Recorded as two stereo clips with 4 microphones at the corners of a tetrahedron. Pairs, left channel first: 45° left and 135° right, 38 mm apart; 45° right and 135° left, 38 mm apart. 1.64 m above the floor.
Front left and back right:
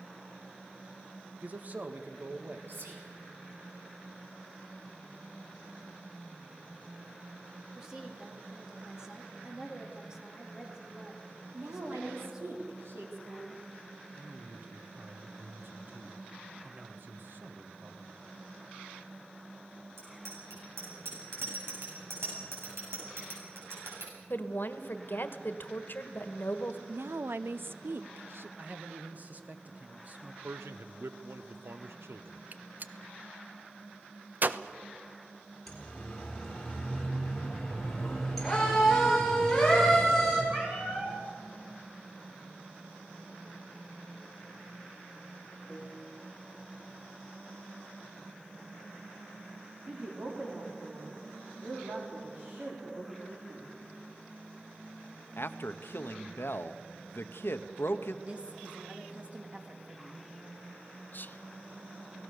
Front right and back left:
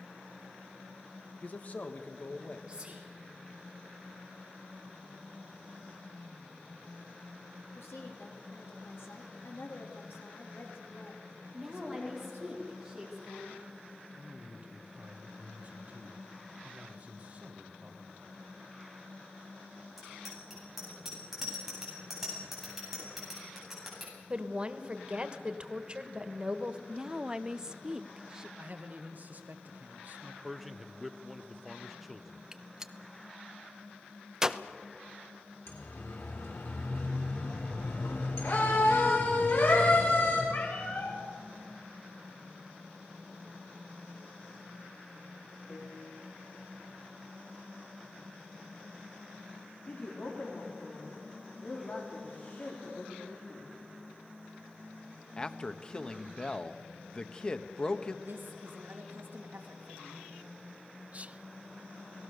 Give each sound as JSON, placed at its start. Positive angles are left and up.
{"t": 1.4, "sound": "a man speaking", "azimuth_deg": -90, "distance_m": 1.3}
{"t": 2.7, "sound": "whispering", "azimuth_deg": -160, "distance_m": 5.5}
{"t": 7.8, "sound": "a woman speaking", "azimuth_deg": -60, "distance_m": 3.5}
{"t": 11.5, "sound": "a woman speaking", "azimuth_deg": -150, "distance_m": 4.5}
{"t": 14.2, "sound": "a man speaking", "azimuth_deg": -170, "distance_m": 1.7}
{"t": 20.0, "sound": "a bicycle bell", "azimuth_deg": -145, "distance_m": 8.5}
{"t": 24.3, "sound": "a woman speaking", "azimuth_deg": 70, "distance_m": 1.3}
{"t": 26.9, "sound": "a woman speaking", "azimuth_deg": -155, "distance_m": 0.7}
{"t": 28.6, "sound": "a man speaking", "azimuth_deg": 175, "distance_m": 1.1}
{"t": 30.4, "sound": "a man speaking", "azimuth_deg": -140, "distance_m": 0.9}
{"t": 32.5, "sound": "a gunshot", "azimuth_deg": -155, "distance_m": 0.9}
{"t": 35.7, "sound": "a siren", "azimuth_deg": -35, "distance_m": 4.5}
{"t": 40.5, "sound": "a cat meowing", "azimuth_deg": -65, "distance_m": 6.5}
{"t": 45.7, "sound": "a piano", "azimuth_deg": -5, "distance_m": 1.6}
{"t": 49.9, "sound": "a woman speaking", "azimuth_deg": -90, "distance_m": 3.5}
{"t": 55.4, "sound": "a man speaking", "azimuth_deg": 20, "distance_m": 1.0}
{"t": 58.2, "sound": "a woman speaking", "azimuth_deg": 165, "distance_m": 2.5}
{"t": 61.1, "sound": "whispering", "azimuth_deg": 80, "distance_m": 0.9}